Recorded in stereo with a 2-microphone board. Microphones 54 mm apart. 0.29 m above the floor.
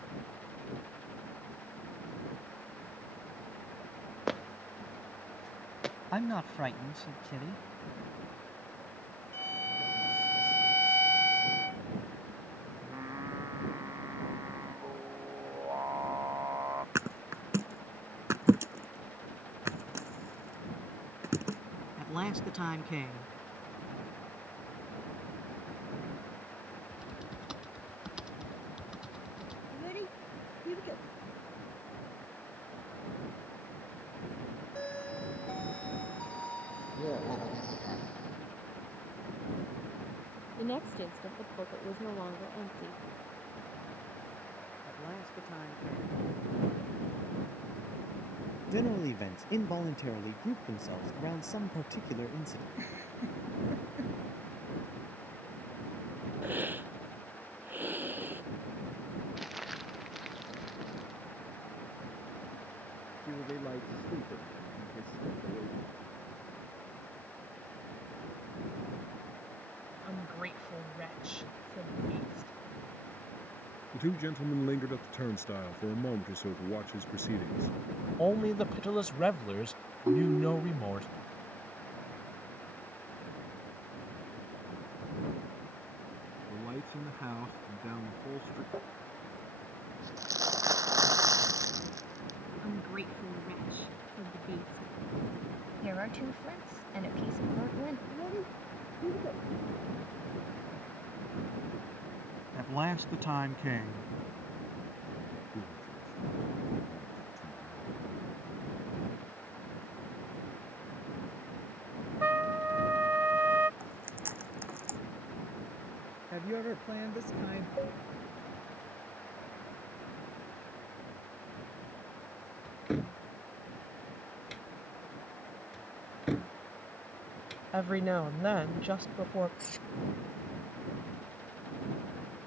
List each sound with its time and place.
4.3 s footsteps: centre (ahead or behind); by 6.0 s 10° left (ahead or behind)
6.1 s a man speaking: 10° left (ahead or behind)
9.3 s a violin: 50° left (ahead or behind)
12.8 s singing: 80° right
16.9 s a thud: 65° right (ahead or behind)
22.0 s a man speaking: 15° right (ahead or behind)
26.9 s typing on a keyboard: 15° right (ahead or behind)
29.7 s a child speaking: 40° left (ahead or behind)
34.8 s a doorbell: 25° left (ahead or behind)
40.6 s a woman speaking: 35° left (ahead or behind)
44.9 s a man speaking: 15° left (ahead or behind)
48.7 s a man speaking: 75° left (ahead or behind)
52.8 s a giggle: 55° right (ahead or behind)
56.4 s a hiss: 40° right (ahead or behind)
59.4 s crumpling: centre (ahead or behind)
63.2 s a man speaking: 25° left (ahead or behind)
70.0 s a woman speaking: 15° right (ahead or behind)
73.9 s a man speaking: 50° left (ahead or behind)
78.2 s a man speaking: 15° left (ahead or behind)
80.1 s a ringtone: 65° right (ahead or behind)
86.5 s a man speaking: 45° right (ahead or behind)
88.7 s crumpling: 80° right
92.6 s a woman speaking: 30° right (ahead or behind)
95.8 s a woman speaking: 20° right (ahead or behind)
98.1 s a child speaking: 85° left
102.5 s a man speaking: 45° right (ahead or behind)
105.5 s a man speaking: 75° left (ahead or behind)
112.2 s a trumpet: 35° right (ahead or behind)
113.8 s chewing: 40° right (ahead or behind)
116.3 s a woman speaking: 55° right (ahead or behind)
117.8 s a cowbell: 45° left (ahead or behind)
122.7 s a cupboard door: centre (ahead or behind)
127.7 s a woman speaking: 30° right (ahead or behind)
129.6 s cutlery clinking: 20° left (ahead or behind)